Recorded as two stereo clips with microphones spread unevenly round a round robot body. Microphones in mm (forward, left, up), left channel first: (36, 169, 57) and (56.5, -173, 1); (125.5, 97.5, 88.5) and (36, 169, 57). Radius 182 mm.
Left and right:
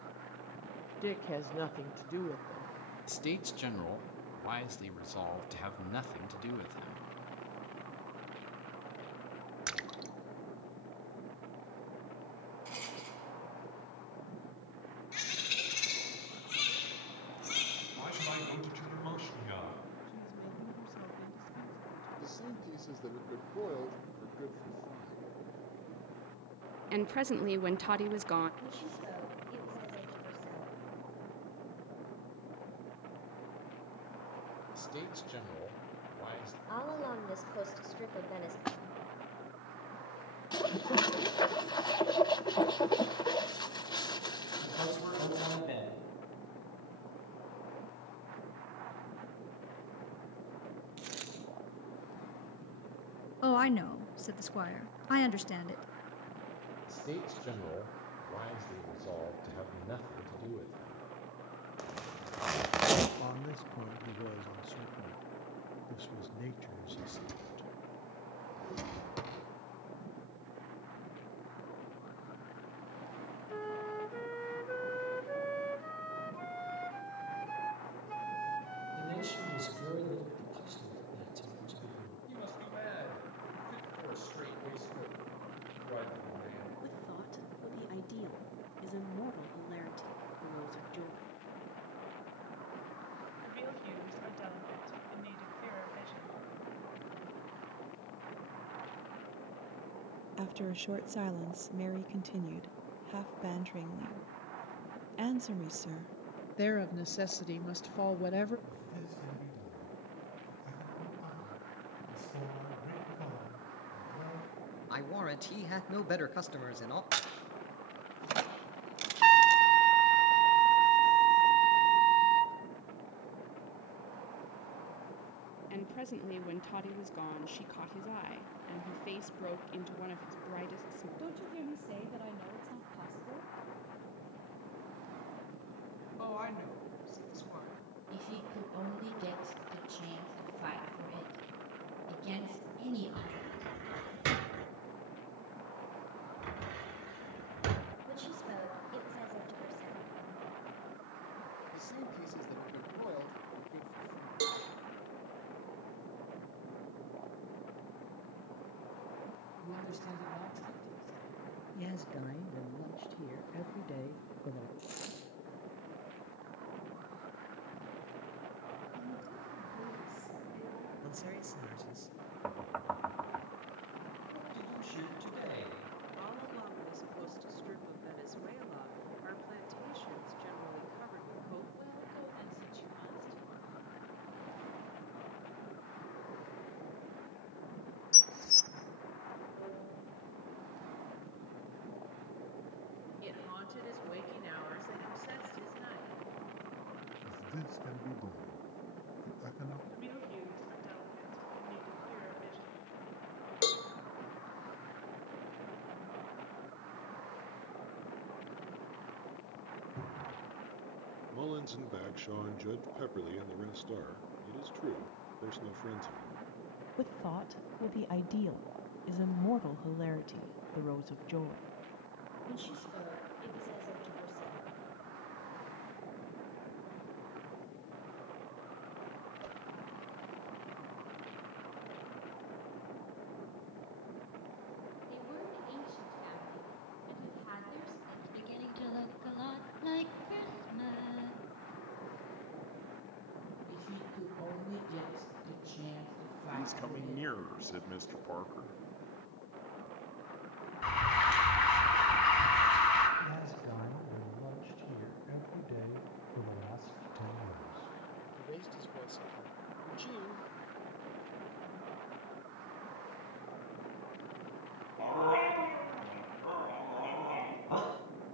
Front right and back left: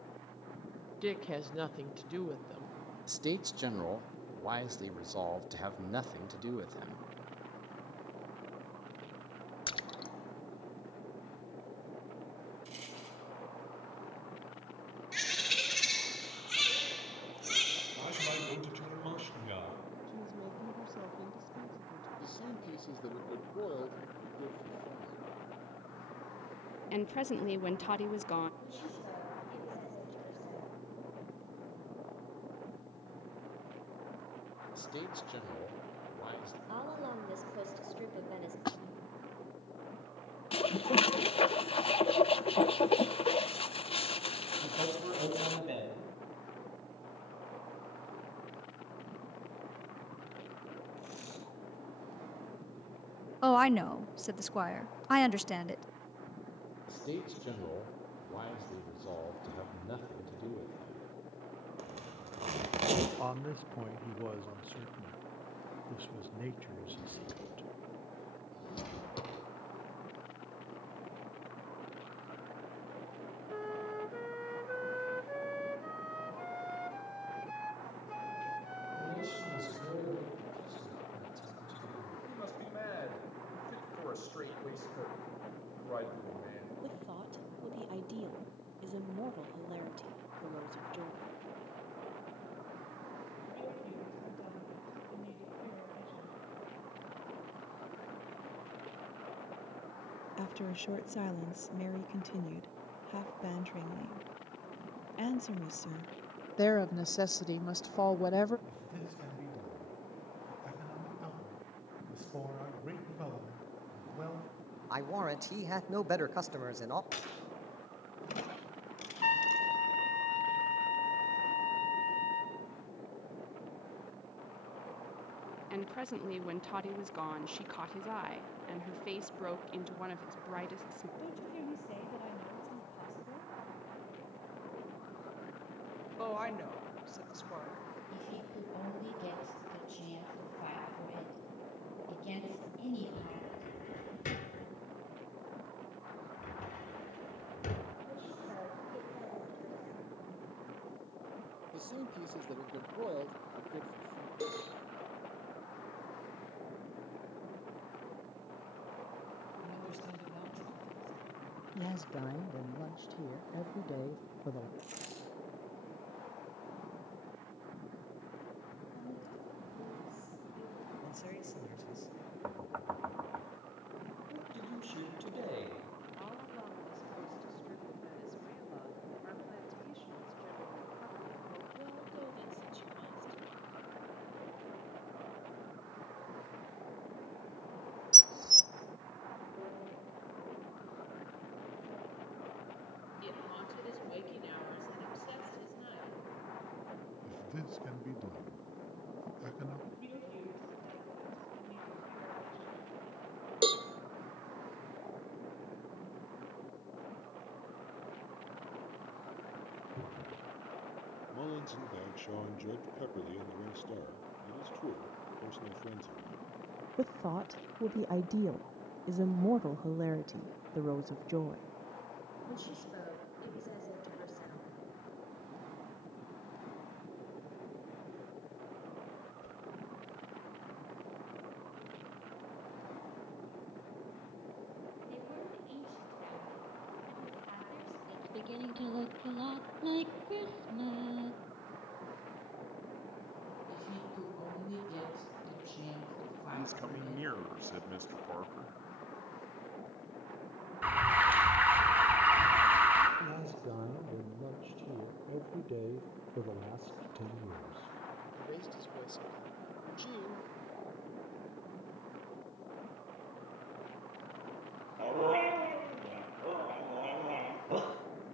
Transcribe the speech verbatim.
Dick has nothing to do with them. The States General wisely resolved to have nothing to do with him. Why should I go to turn a motion yard? She's making herself indispensable. The same pieces that had been boiled were good for frying. And presently, when Toddy was gone, when she spoke, it was as if for so. The States General wisely. All along this coastal strip of Venice. The folks were both on the bed. Oh, I know, said the squire. I understand it. The States General wisely resolved to have nothing to do with him. On this point he was uncertain. This was nature's secret. The nation was very little accustomed at that time to the war. He must be mad, fit for a straight waistcoat, cried the little man. The thought would be ideal is a mortal hilarity, the Rose of Joy. Real hues are delicate and need a clearer vision. After a short silence, Mary continued, half banteringly. Answer me, sir. There of necessity must fall whatever of things can be done. The economic outlook is for our great development of wealth. I warrant he hath no better customers in all. And presently, when Toddy was gone, she caught his eye, and her face broke into one of his brightest smiles. Don't you hear me say that I know it's not possible? Oh, I know, said the squire. If he could only get the chance to fight for it against any odds. When she spoke, it was as if to herself. The same pieces that had been broiled were good for frying. You understand it now, Trot? He has dined and lunched here every day for the last. Unserious similarities. What did you ship today? All along this coastal strip of Venezuela are plantations generally covered with cocoa. Well, go then, since you must. It haunted his waking hours and obsessed his night. If this can be done, the economic... The real hues are delicate and need a clearer vision. Mullins and Bagshaw and Judge Pepperley and Lorena Starr, it is true, personal friends of mine. The thought will be ideal is a mortal hilarity, the Rose of Joy. When she spoke, it was as if to herself. They were an ancient family and have had their stay. It's beginning to look a lot like Christmas. If he could only get the chance to fight. He's coming nearer, said Mister Parker. He has dined and lunched here every day for the last ten years. He raised his voice and called, Eugene!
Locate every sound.
1.0 s a woman speaking: 175° right, 0.9 m
3.1 s a man speaking: 125° left, 1.0 m
9.7 s a splash: 20° right, 0.7 m
12.7 s a rattle: straight behind, 4 m
15.1 s a bird: 65° left, 1.1 m
17.9 s a man speaking: 130° left, 4.5 m
20.1 s a woman speaking: 130° left, 1.6 m
22.2 s a man speaking: 10° left, 1.8 m
26.9 s a woman speaking: 40° right, 0.7 m
28.6 s a woman speaking: 10° right, 6.5 m
34.8 s a man speaking: 15° left, 3 m
36.7 s a woman speaking: 175° left, 2.5 m
38.6 s a splash: 10° left, 0.6 m
40.5 s dishes clattering: 10° left, 0.6 m
44.6 s a man speaking: 130° left, 6.5 m
51.0 s a dropped coin: 130° right, 3.5 m
53.4 s a woman speaking: 100° left, 0.5 m
56.9 s a man speaking: 10° left, 3 m
61.8 s a zipper: 175° right, 1.4 m
63.2 s a man speaking: 135° left, 0.8 m
66.9 s a drawer: 5° left, 9.5 m
73.5 s a flute: 165° right, 0.7 m
79.0 s a man speaking: 160° right, 6 m
82.3 s a man speaking: 30° left, 4 m
86.8 s a woman speaking: 155° left, 1.4 m
93.4 s a woman speaking: 100° right, 3 m
100.4 s a woman speaking: 30° right, 0.7 m
106.6 s a woman speaking: 35° left, 0.6 m
108.7 s a man speaking: 65° left, 4.5 m
114.9 s a man speaking: 145° left, 0.9 m
117.1 s a crack: 75° right, 2 m
119.2 s a trumpet: 65° right, 1.3 m
125.7 s a woman speaking: 155° left, 0.7 m
131.2 s a woman speaking: 25° right, 1.6 m
136.2 s a woman speaking: 60° left, 3.5 m
138.1 s a woman speaking: 25° right, 5 m
143.2 s a cupboard door: 50° right, 0.7 m
148.1 s a woman speaking: 145° right, 3 m
151.7 s a man speaking: 130° left, 1.0 m
154.4 s a cowbell: 140° right, 3.5 m
159.6 s a man speaking: 175° left, 4.5 m
161.8 s a man speaking: 30° left, 0.8 m
164.8 s a dropped coin: 140° left, 3.5 m
168.9 s a woman speaking: 45° right, 7 m
171.0 s a man speaking: 35° right, 2.5 m
172.4 s knocking: 170° right, 1.1 m
174.3 s a man speaking: 125° left, 8.5 m
176.2 s a woman speaking: 135° right, 2 m
181.8 s a woman speaking: 120° left, 3 m
188.1 s dishes clattering: 95° left, 0.6 m
189.6 s a piano: 105° left, 9.5 m
193.2 s a woman speaking: 5° right, 9.5 m
197.2 s a man speaking: 175° right, 0.8 m
199.9 s a woman speaking: 175° right, 9 m
203.6 s a cowbell: 95° left, 1.2 m
210.0 s a cupboard door: 175° left, 7.5 m
211.3 s a man speaking: 40° right, 1.4 m
217.0 s a woman speaking: 100° left, 0.7 m
222.5 s a woman speaking: 20° left, 8.5 m
229.4 s a whoosh: 80° right, 2.5 m
235.1 s a woman speaking: 170° left, 6 m
238.1 s singing: 120° left, 1.8 m
243.7 s a woman speaking: 30° left, 10 m
246.5 s a man speaking: 175° right, 1.1 m
250.8 s an alarm: 65° left, 4.5 m
253.2 s a man speaking: 125° left, 2 m
258.4 s a man speaking: 15° left, 1.9 m
265.0 s a dog barking: 135° left, 4 m